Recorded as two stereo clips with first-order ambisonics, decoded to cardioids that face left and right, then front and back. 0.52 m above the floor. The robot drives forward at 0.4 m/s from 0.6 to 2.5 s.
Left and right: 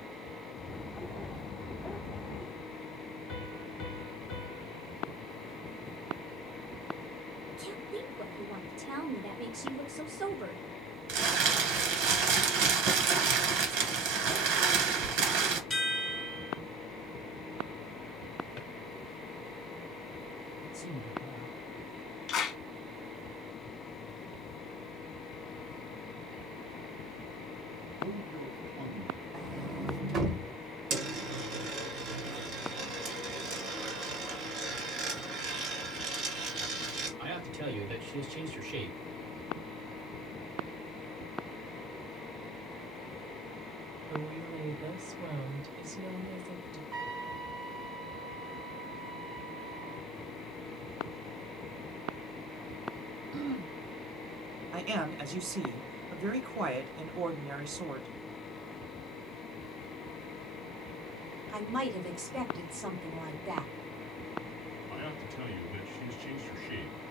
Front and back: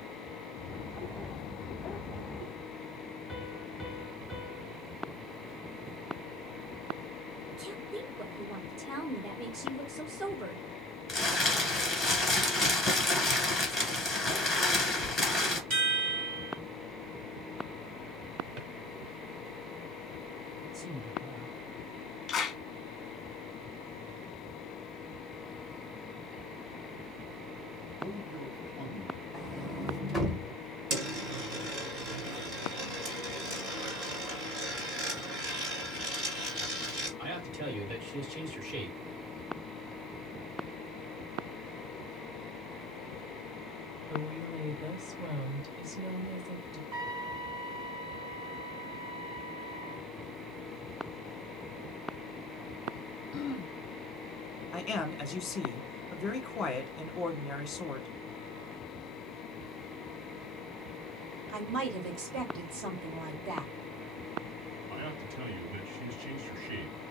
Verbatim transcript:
Can't think what you want to tell me that makes you look so sobered. Tell you that she has changed her shape. A relay thus wound is known as a I am, as you see, a very quiet and ordinary sort. I might have expected something like that. I have to tell you that she has changed her shape.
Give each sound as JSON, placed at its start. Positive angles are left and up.
{"t": 3.3, "sound": "a piano", "azimuth_deg": 90, "distance_m": 1.5}
{"t": 7.6, "sound": "a woman speaking", "azimuth_deg": -135, "distance_m": 1.3}
{"t": 11.1, "sound": "crumpling", "azimuth_deg": -90, "distance_m": 1.5}
{"t": 15.7, "sound": "a chime", "azimuth_deg": -175, "distance_m": 2.0}
{"t": 18.6, "sound": "a drawer", "azimuth_deg": 140, "distance_m": 0.9}
{"t": 20.6, "sound": "a man speaking", "azimuth_deg": 115, "distance_m": 1.5}
{"t": 22.3, "sound": "a clap", "azimuth_deg": 50, "distance_m": 0.6}
{"t": 28.0, "sound": "a man speaking", "azimuth_deg": -75, "distance_m": 1.1}
{"t": 29.3, "sound": "a sliding door", "azimuth_deg": -95, "distance_m": 1.1}
{"t": 30.9, "sound": "a dropped coin", "azimuth_deg": -130, "distance_m": 2.5}
{"t": 37.2, "sound": "a man speaking", "azimuth_deg": -125, "distance_m": 2.5}
{"t": 44.1, "sound": "a woman speaking", "azimuth_deg": -105, "distance_m": 1.8}
{"t": 46.9, "sound": "a trumpet", "azimuth_deg": -155, "distance_m": 1.8}
{"t": 53.3, "sound": "throat clearing", "azimuth_deg": -45, "distance_m": 0.5}
{"t": 54.7, "sound": "a man speaking", "azimuth_deg": -60, "distance_m": 1.2}
{"t": 61.5, "sound": "a woman speaking", "azimuth_deg": -160, "distance_m": 1.7}
{"t": 64.9, "sound": "a man speaking", "azimuth_deg": 180, "distance_m": 2.0}